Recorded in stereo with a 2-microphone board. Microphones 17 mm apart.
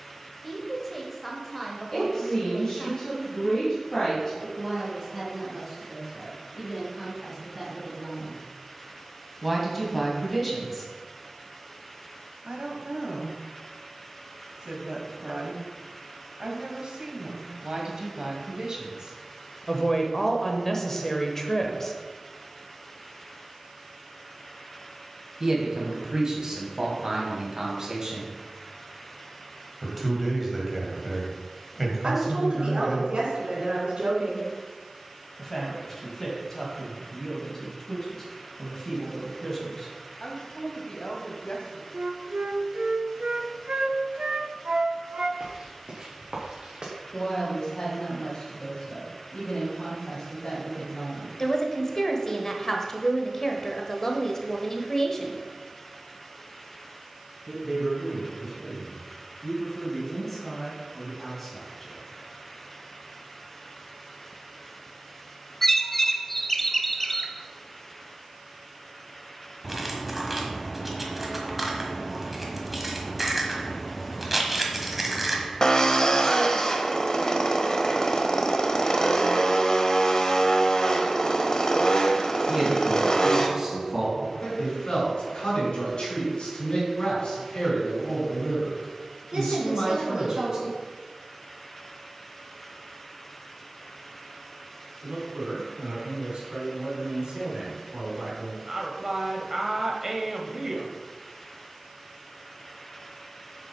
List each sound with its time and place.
0.4 s a woman speaking: 5° left (ahead or behind), 1.0 m
1.9 s a woman speaking: 30° left (ahead or behind), 2.5 m
4.6 s a woman speaking: 5° right (ahead or behind), 2.5 m
9.4 s a woman speaking: centre (ahead or behind), 2.0 m
12.4 s a woman speaking: 55° right (ahead or behind), 1.9 m
17.6 s a woman speaking: 40° right (ahead or behind), 1.6 m
19.7 s a woman speaking: 20° left (ahead or behind), 1.0 m
25.4 s a man speaking: 40° right (ahead or behind), 2 m
29.8 s a man speaking: 5° right (ahead or behind), 2.0 m
32.0 s a woman speaking: 70° right (ahead or behind), 2.5 m
35.4 s a man speaking: 20° left (ahead or behind), 2.5 m
40.2 s a woman speaking: 50° left (ahead or behind), 1.9 m
41.9 s a flute: 85° right, 0.9 m
45.4 s footsteps: 35° right (ahead or behind), 3 m; by 46.9 s 55° right (ahead or behind), 2.5 m
47.1 s a woman speaking: 60° left (ahead or behind), 2.0 m
51.4 s a woman speaking: 20° left (ahead or behind), 1.1 m
57.5 s a man speaking: 10° left (ahead or behind), 3 m
59.4 s a man speaking: 15° left (ahead or behind), 2.5 m
65.6 s a bird: 15° left (ahead or behind), 0.7 m
69.6 s cutlery clinking: 10° right (ahead or behind), 1.3 m
75.6 s a drill: 40° left (ahead or behind), 0.9 m
82.5 s a man speaking: 20° right (ahead or behind), 3 m
84.2 s a man speaking: 65° left (ahead or behind), 3.5 m
89.3 s a woman speaking: 40° right (ahead or behind), 3.5 m
95.0 s a man speaking: 65° right (ahead or behind), 3 m
98.7 s a woman speaking: 20° right (ahead or behind), 1.3 m